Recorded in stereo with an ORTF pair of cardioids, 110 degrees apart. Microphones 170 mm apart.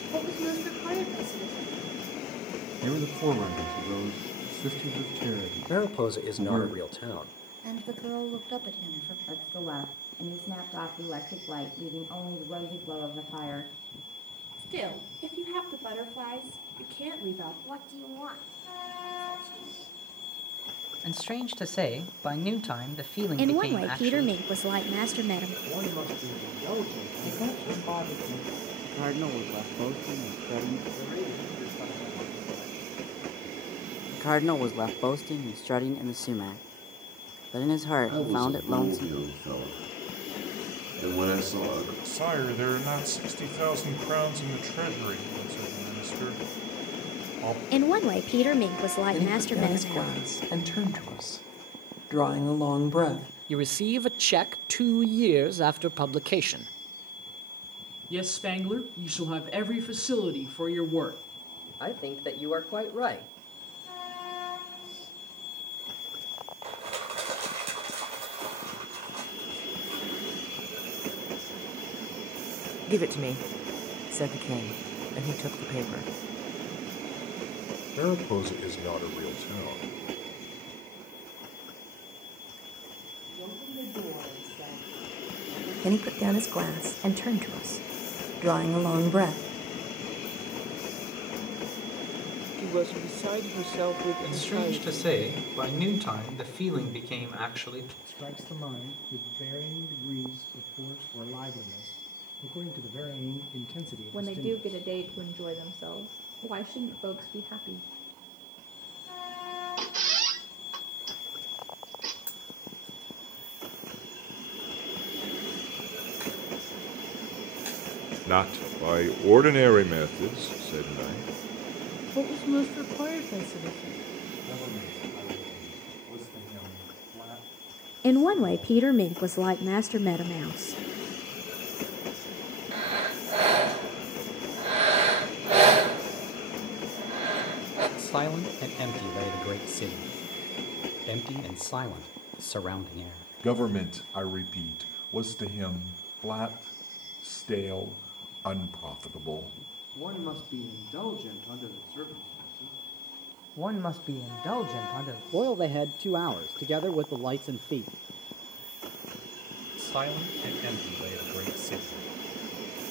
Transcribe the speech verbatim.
What was most required by Citizens? They were the forerunners of those Sisters of Charity. Mariposa is not a real town. And the girl looked up at him from the left, and he snapped off the electric light, leaving only the rosy glow of the fire. Still, if you have the butterflies, you can't leave out. What do you want? And strange to say, by noontime, the feeling In became one way, actually... Peter Mink was like Master Madam. One must be the yellow I thought somebody the Cardinal was left boasting and strutting. The Cardinal was left boasting and strutting in the sumac. But in his heart, he found it lonesome. And when I saw it... Sire, there are not sixty thousand crowns in the treasury, answered the minister. I'll... In one way, Peter Mink was like Master Madam and turned to us, drawing a long breath. You receive a check two years after publication. Yes, Spangler, you shall have every facility for your work. I think that you are quite right. Give it to me, said the king, and he took the paper. Mariposa is not a real town. He opened the door and said... Then he put down his glass and turned to us, drawing a long breath. She was beside herself with anxiety. Strange to say, by noontime the feeling became actually... It strikes the mind with varying degrees of force or liveliness, according to the varying intensity of when the they stimulus. Do get a day to enjoy themselves, why shouldn't folks be happy? Not by ordinary methods, said Knight. What was most required by Citizens? In one way, Peter Mink was like Master Meadow Mouse. Silent and empty lay the great city. Empty and silent, surrounding air. Government, I repeat, was to him flat, stale, unprofitable. One must be indulgent under the circumstances. One must be indulgent under... Boil the head two hours, together with the lights and feet. Silent and empty lay the great city.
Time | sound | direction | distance
0.1 | a woman speaking | 5° right | 5.5 m
2.8 | a man speaking | 30° right | 2.5 m
5.7 | a man speaking | 30° left | 1.1 m
7.6 | a woman speaking | 60° right | 2.5 m
9.3 | a woman speaking | 10° left | 3.5 m
14.6 | a woman speaking | 60° right | 5.5 m
17.6 | a woman speaking | 10° left | 4 m
21.0 | a man speaking | 5° left | 1.6 m
23.4 | a woman speaking | 65° right | 0.5 m
25.6 | a man speaking | 35° right | 6 m
27.2 | a woman speaking | 30° left | 2.5 m
28.8 | a man speaking | 50° right | 0.7 m
31.0 | a man speaking | 20° left | 3.5 m
34.1 | a man speaking | 20° left | 0.6 m
38.1 | a man speaking | 50° right | 4 m
42.0 | a man speaking | 60° right | 2.5 m
47.7 | a woman speaking | 65° left | 0.7 m
49.1 | a woman speaking | 25° left | 2.5 m
53.5 | a man speaking | 65° right | 0.6 m
58.1 | a woman speaking | 5° right | 3.5 m
61.8 | a woman speaking | 25° left | 2.5 m
66.6 | crushing | 40° right | 3.5 m
72.9 | a woman speaking | 10° right | 0.7 m
78.0 | a man speaking | 45° left | 1.7 m
83.3 | a woman speaking | 35° right | 8 m
85.8 | a woman speaking | 15° right | 1.7 m
92.6 | a woman speaking | 35° right | 0.8 m
94.2 | a man speaking | straight ahead | 5 m
98.0 | a man speaking | 10° left | 2.5 m
104.1 | a woman speaking | 50° right | 1.8 m
109.8 | a squeak | 50° right | 1.9 m
112.3 | a dropped coin | 10° right | 4 m
118.3 | a man speaking | 60° right | 0.8 m
122.2 | a woman speaking | straight ahead | 1.1 m
124.5 | a man speaking | 20° right | 3 m
128.0 | a woman speaking | 15° left | 0.6 m
132.7 | breathing | 40° right | 2 m
138.0 | a man speaking | 30° left | 1.3 m
143.4 | a man speaking | 5° left | 2 m
149.9 | a man speaking | 60° left | 3.5 m
153.6 | a man speaking | straight ahead | 1.4 m
155.3 | a man speaking | 30° right | 0.5 m
159.8 | a man speaking | 60° right | 1.8 m